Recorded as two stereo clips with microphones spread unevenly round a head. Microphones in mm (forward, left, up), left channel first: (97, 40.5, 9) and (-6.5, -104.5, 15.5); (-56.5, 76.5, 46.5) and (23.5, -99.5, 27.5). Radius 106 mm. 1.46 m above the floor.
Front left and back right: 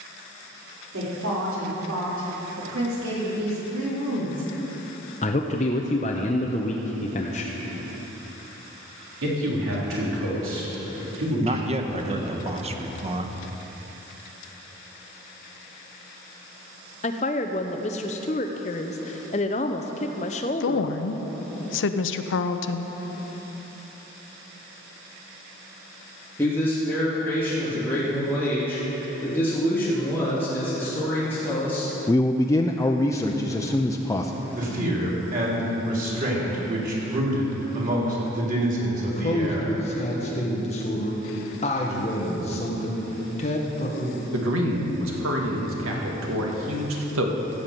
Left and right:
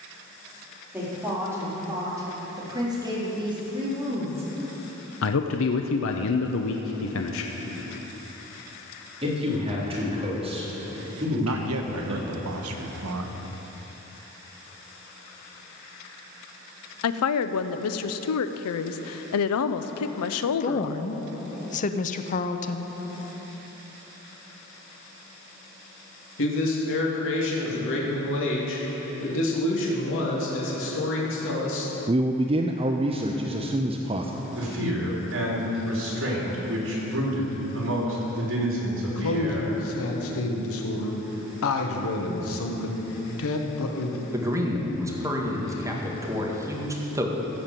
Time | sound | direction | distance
0.9 | a woman speaking | 145° right | 4 m
5.2 | a man speaking | 110° left | 0.6 m
9.2 | a man speaking | 125° right | 3.5 m
11.4 | a man speaking | 70° right | 1.0 m
17.0 | a woman speaking | 115° left | 0.6 m
20.6 | a woman speaking | 60° left | 0.6 m
26.4 | a man speaking | 135° left | 2.5 m
32.1 | a man speaking | 15° right | 0.5 m
34.5 | a man speaking | 85° right | 3.5 m
39.0 | a man speaking | 115° left | 1.5 m
44.3 | a man speaking | 140° right | 1.8 m